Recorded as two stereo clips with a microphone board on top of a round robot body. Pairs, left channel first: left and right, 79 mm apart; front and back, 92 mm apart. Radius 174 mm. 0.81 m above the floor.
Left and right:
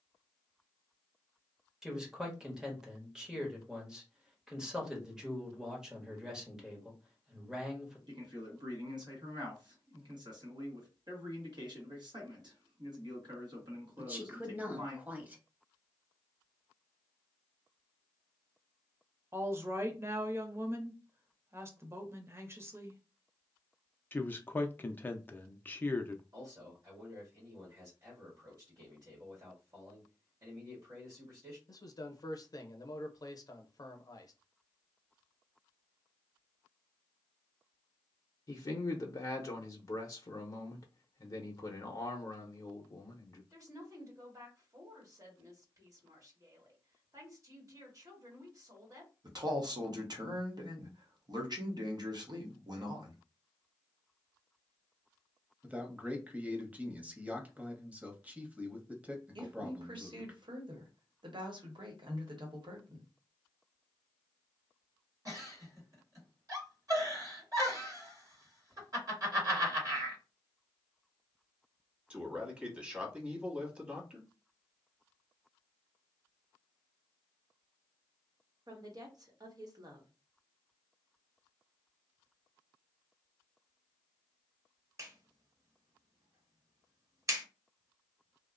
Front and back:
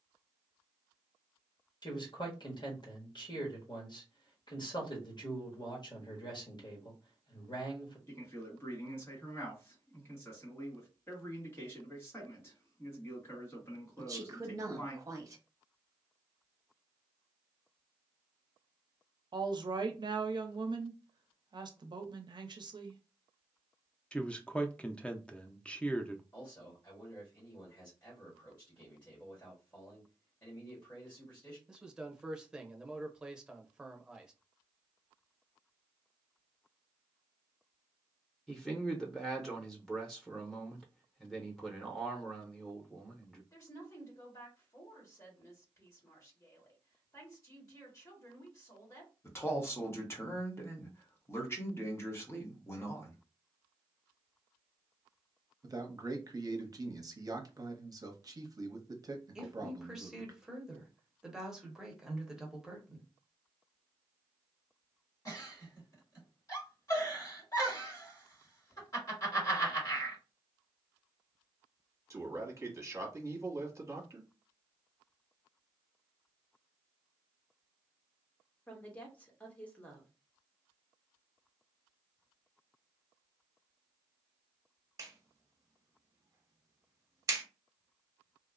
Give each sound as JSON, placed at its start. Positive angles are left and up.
{"t": 1.8, "sound": "a man speaking", "azimuth_deg": -10, "distance_m": 1.3}
{"t": 8.1, "sound": "a man speaking", "azimuth_deg": -65, "distance_m": 1.5}
{"t": 14.0, "sound": "a woman speaking", "azimuth_deg": -145, "distance_m": 1.0}
{"t": 19.3, "sound": "a woman speaking", "azimuth_deg": -145, "distance_m": 0.7}
{"t": 24.1, "sound": "a man speaking", "azimuth_deg": 65, "distance_m": 0.5}
{"t": 26.3, "sound": "a man speaking", "azimuth_deg": -50, "distance_m": 1.6}
{"t": 31.7, "sound": "a man speaking", "azimuth_deg": 100, "distance_m": 0.8}
{"t": 38.5, "sound": "a man speaking", "azimuth_deg": 85, "distance_m": 0.7}
{"t": 43.5, "sound": "a woman speaking", "azimuth_deg": -50, "distance_m": 1.7}
{"t": 49.2, "sound": "a man speaking", "azimuth_deg": -60, "distance_m": 1.0}
{"t": 55.6, "sound": "a man speaking", "azimuth_deg": -155, "distance_m": 0.9}
{"t": 59.4, "sound": "a woman speaking", "azimuth_deg": -95, "distance_m": 1.0}
{"t": 65.2, "sound": "a giggle", "azimuth_deg": -50, "distance_m": 2.0}
{"t": 72.1, "sound": "a man speaking", "azimuth_deg": -150, "distance_m": 1.2}
{"t": 78.7, "sound": "a woman speaking", "azimuth_deg": -70, "distance_m": 1.1}
{"t": 85.0, "sound": "a clap", "azimuth_deg": -130, "distance_m": 1.0}